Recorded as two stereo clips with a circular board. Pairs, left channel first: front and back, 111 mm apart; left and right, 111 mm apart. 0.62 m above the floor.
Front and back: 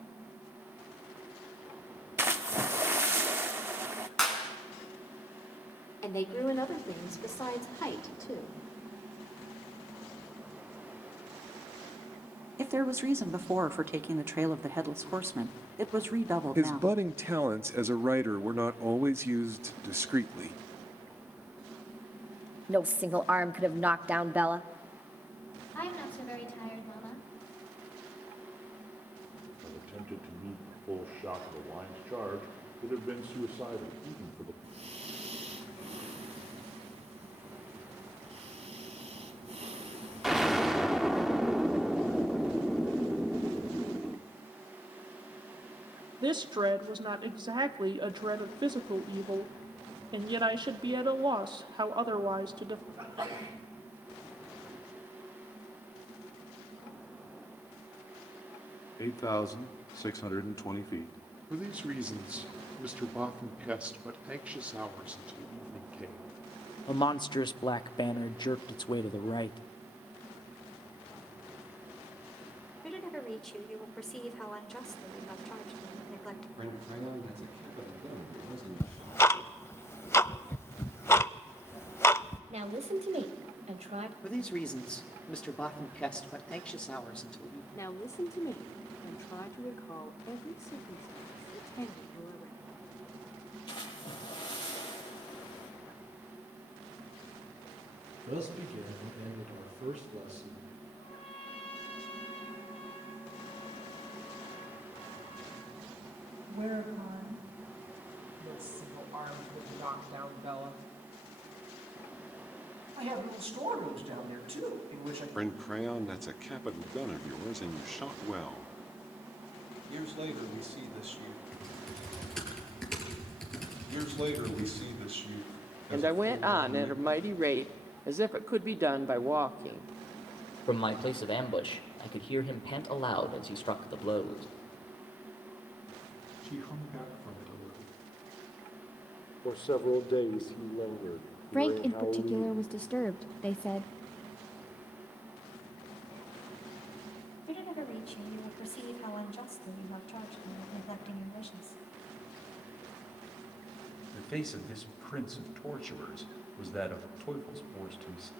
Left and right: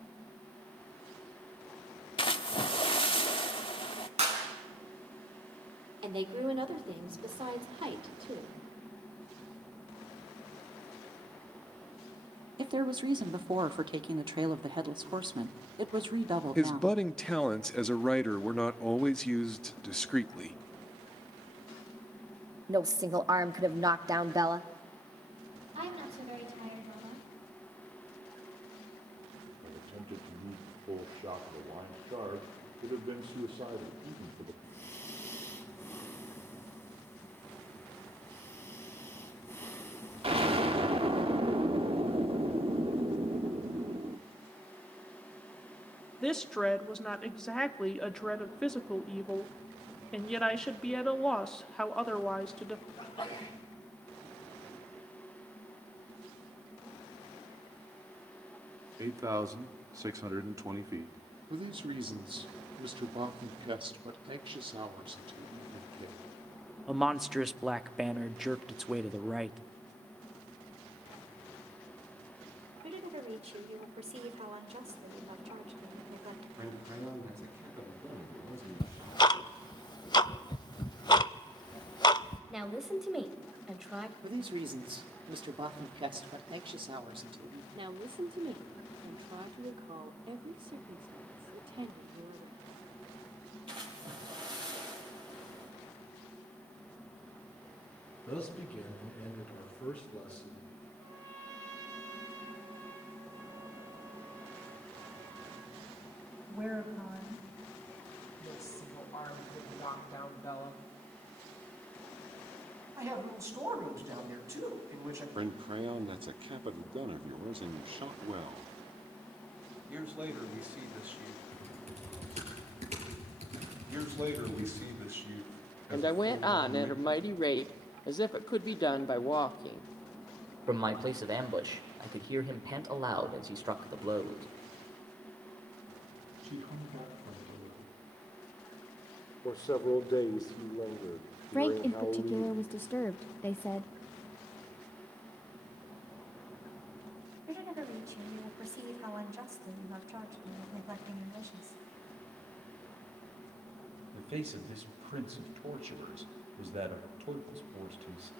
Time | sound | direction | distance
2.2 | a splash | 115° left | 1.1 m
4.2 | a clap | 90° right | 5.5 m
6.0 | a woman speaking | 60° right | 2.5 m
12.6 | a woman speaking | 120° right | 1.1 m
16.6 | a man speaking | 165° left | 0.6 m
22.7 | a woman speaking | 115° right | 0.7 m
25.8 | a woman speaking | 75° right | 5 m
29.6 | a man speaking | 110° right | 1.9 m
34.6 | breathing | 160° left | 1.4 m
40.2 | an explosion | 95° right | 1.1 m
46.2 | a woman speaking | 175° left | 1.1 m
53.0 | a sneeze | 135° left | 4.5 m
59.0 | a man speaking | 45° right | 1.4 m
61.5 | a man speaking | 105° right | 1.4 m
66.9 | a man speaking | straight ahead | 0.8 m
72.8 | a woman speaking | 85° right | 2 m
76.6 | a man speaking | 155° right | 6 m
78.8 | ticking | 60° left | 0.5 m
82.5 | a woman speaking | 175° right | 2.5 m
84.2 | a man speaking | 80° right | 1.7 m
87.7 | a woman speaking | 60° right | 1.5 m
93.7 | a splash | 45° right | 9.5 m
98.3 | a man speaking | 170° left | 5.5 m
101.0 | a trumpet | 30° right | 3.5 m
106.5 | a woman speaking | 170° right | 3 m
108.4 | a woman speaking | 150° left | 4 m
113.0 | a man speaking | 150° right | 4.5 m
115.3 | a man speaking | 90° right | 0.9 m
119.9 | a man speaking | 165° right | 2.5 m
121.5 | typing on a keyboard | 85° right | 5 m
123.9 | a man speaking | 155° right | 4 m
125.9 | a woman speaking | 125° left | 0.9 m
130.7 | a man speaking | 40° right | 1.9 m
136.4 | a man speaking | 95° right | 4.5 m
139.4 | a man speaking | 40° left | 1.5 m
141.5 | a woman speaking | 60° left | 0.5 m
147.5 | a woman speaking | 25° right | 3.5 m
154.1 | a man speaking | 85° right | 3 m